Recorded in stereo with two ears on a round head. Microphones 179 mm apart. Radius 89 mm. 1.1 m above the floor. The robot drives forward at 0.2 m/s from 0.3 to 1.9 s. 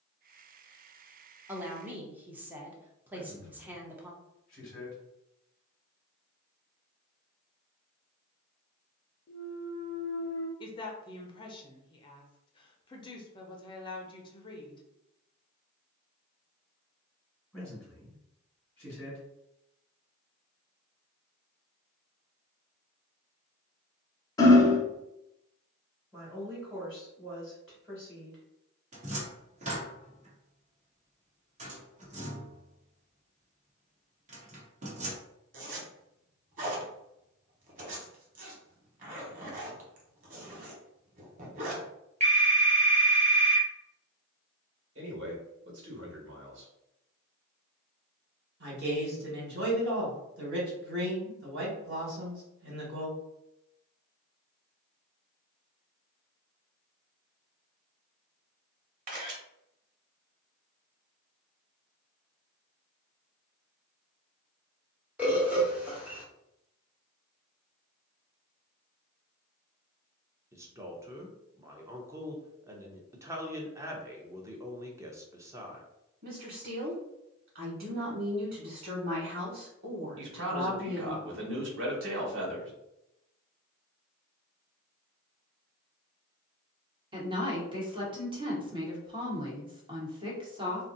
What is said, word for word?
"Allow me," he said, placing his hand upon She said "Is that the impression," he asked, "produced by what I allowed you to read?" Presently she said My only course was to proceed. Anyway, what's two hundred miles? I gazed and enjoyed it all, the rich green, the white blossoms, and the gold His daughter, my uncle, and an Italian abbé were the only guests beside. "Mister Steele, I do not mean you to disturb my house or He's to proud as a rob me of peacock with a new spread of tail feathers." At night they slept in tents made of palm leaves on thick, soft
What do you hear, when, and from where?
1.5 s a woman speaking: 10° right (ahead or behind), 0.6 m
3.1 s a man speaking: 5° left (ahead or behind), 1.5 m
9.3 s a clunk: 60° left (ahead or behind), 0.7 m
10.6 s a woman speaking: 25° left (ahead or behind), 0.6 m
17.5 s a man speaking: 5° left (ahead or behind), 1.7 m
24.4 s hammering: 15° left (ahead or behind), 0.6 m
26.1 s a woman speaking: 5° left (ahead or behind), 1.5 m
28.9 s a cupboard door: 35° right (ahead or behind), 0.9 m
35.5 s a zipper: 40° right (ahead or behind), 0.9 m
42.2 s a phone ringing: 35° right (ahead or behind), 1.1 m
45.0 s a man speaking: 60° right (ahead or behind), 1.5 m
48.6 s a man speaking: 60° right (ahead or behind), 1.6 m
59.1 s a camera shutter: 45° right (ahead or behind), 0.9 m
65.2 s a bird: 5° right (ahead or behind), 1.2 m
70.5 s a man speaking: 15° right (ahead or behind), 0.6 m
76.2 s a woman speaking: 45° right (ahead or behind), 0.9 m
80.2 s a man speaking: 70° right (ahead or behind), 1.4 m
87.1 s a woman speaking: 25° right (ahead or behind), 1.1 m